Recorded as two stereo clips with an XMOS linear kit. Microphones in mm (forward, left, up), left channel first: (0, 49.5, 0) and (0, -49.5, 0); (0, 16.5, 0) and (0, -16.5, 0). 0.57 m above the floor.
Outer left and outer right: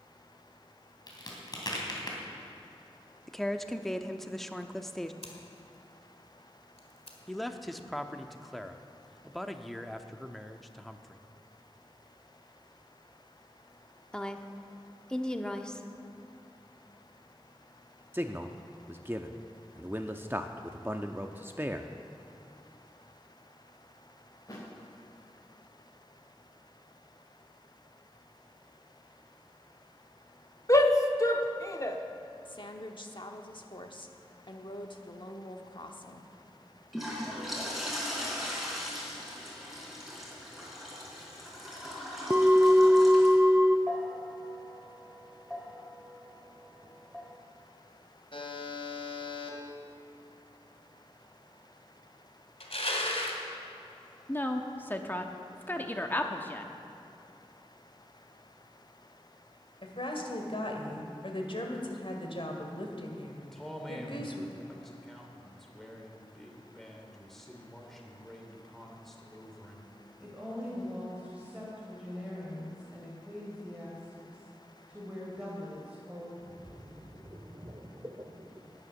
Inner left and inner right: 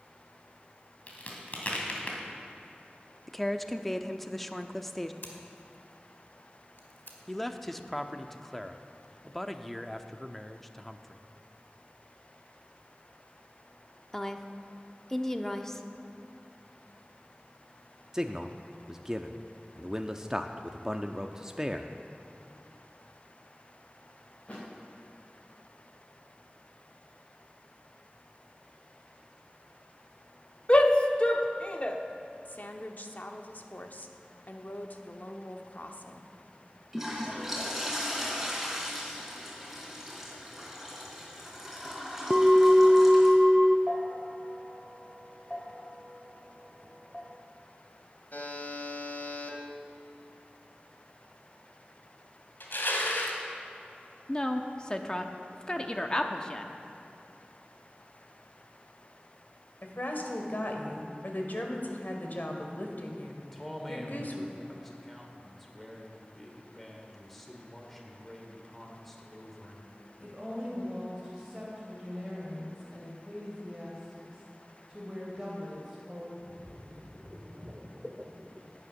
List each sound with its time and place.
1.1 s a crack: 40° left (ahead or behind), 3 m
3.3 s a woman speaking: 5° left (ahead or behind), 0.6 m
5.2 s scissors: 70° left (ahead or behind), 1.8 m
7.3 s a man speaking: centre (ahead or behind), 0.7 m
14.1 s a woman speaking: 10° left (ahead or behind), 0.9 m
18.1 s a man speaking: 20° right (ahead or behind), 0.6 m
24.5 s a thud: 35° left (ahead or behind), 5.5 m
30.7 s a shout: 35° left (ahead or behind), 1.1 m
32.5 s a woman speaking: 50° left (ahead or behind), 1.0 m
36.9 s a toilet flushing: centre (ahead or behind), 3.5 m
42.3 s a bell: 20° right (ahead or behind), 0.6 m
43.9 s a bell: centre (ahead or behind), 1.2 m
48.3 s a buzzer: 60° left (ahead or behind), 2 m
52.6 s crushing: 75° left (ahead or behind), 2.0 m
54.3 s a woman speaking: 20° left (ahead or behind), 0.9 m
59.8 s a woman speaking: 60° left (ahead or behind), 2.0 m
63.4 s a man speaking: centre (ahead or behind), 2.5 m
70.2 s a woman speaking: 10° right (ahead or behind), 2.5 m
76.4 s a splash: 45° right (ahead or behind), 0.8 m